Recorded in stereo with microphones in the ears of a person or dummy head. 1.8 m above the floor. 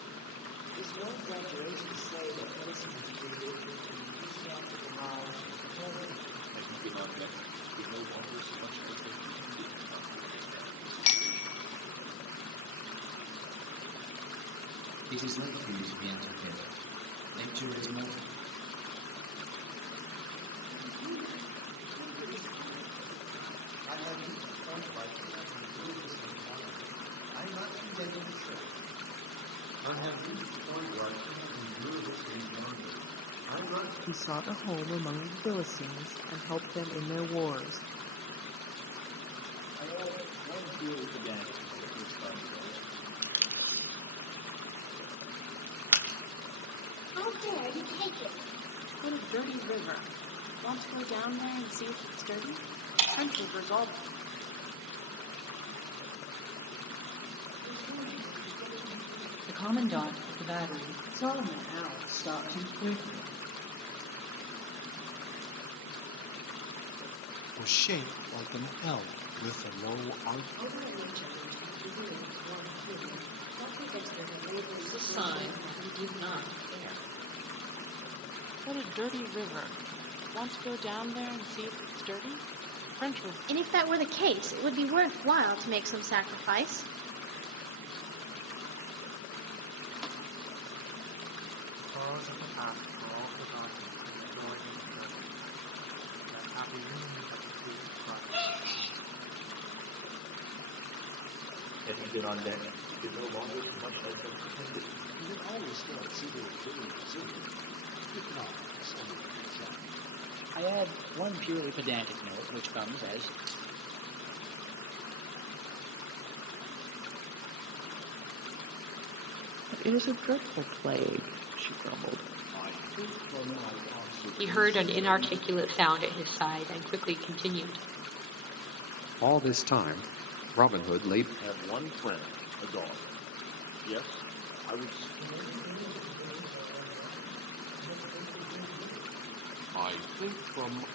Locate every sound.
0.8 s a woman speaking: 25° left (ahead or behind), 6.5 m; by 6.4 s 5° right (ahead or behind), 8.5 m
6.5 s a man speaking: 75° right (ahead or behind), 3.5 m
11.0 s a bicycle bell: 40° left (ahead or behind), 2 m
15.1 s a man speaking: 65° right (ahead or behind), 8.5 m
20.7 s a woman speaking: 85° right, 7.5 m
23.9 s a man speaking: 25° right (ahead or behind), 9 m
29.8 s a man speaking: 70° right (ahead or behind), 9.5 m
34.1 s a woman speaking: 20° left (ahead or behind), 0.6 m
39.8 s a man speaking: 25° left (ahead or behind), 5 m
43.2 s tape being pulled: 15° right (ahead or behind), 3 m
47.1 s a woman speaking: 25° left (ahead or behind), 6.5 m
49.0 s a woman speaking: 70° left (ahead or behind), 2 m
53.0 s breaking glass: 75° right (ahead or behind), 8 m
57.6 s a woman speaking: 70° right (ahead or behind), 9.5 m
59.5 s a woman speaking: 10° right (ahead or behind), 3 m
61.1 s a woman speaking: 15° left (ahead or behind), 4 m
67.6 s a man speaking: 60° left (ahead or behind), 1.4 m
70.6 s a woman speaking: 55° right (ahead or behind), 6.5 m
74.8 s a woman speaking: 35° right (ahead or behind), 5.5 m
78.7 s a woman speaking: centre (ahead or behind), 0.5 m
83.5 s a woman speaking: 50° right (ahead or behind), 0.9 m
90.0 s tapping: centre (ahead or behind), 5 m
91.8 s a man speaking: 70° right (ahead or behind), 1.9 m
98.3 s a gasp: 10° right (ahead or behind), 5 m
101.8 s a man speaking: 15° right (ahead or behind), 6 m
105.2 s a man speaking: 30° left (ahead or behind), 3.5 m
110.5 s a man speaking: 45° right (ahead or behind), 1.1 m
113.5 s a dropped coin: 25° right (ahead or behind), 3.5 m
119.7 s a woman speaking: 45° right (ahead or behind), 0.5 m
122.5 s a man speaking: 45° left (ahead or behind), 4 m
124.4 s a woman speaking: 5° right (ahead or behind), 1.4 m
129.2 s a man speaking: 45° left (ahead or behind), 0.8 m
131.4 s a man speaking: 35° left (ahead or behind), 1.3 m
135.2 s a man speaking: 75° right (ahead or behind), 6.5 m
139.7 s a man speaking: 40° right (ahead or behind), 0.9 m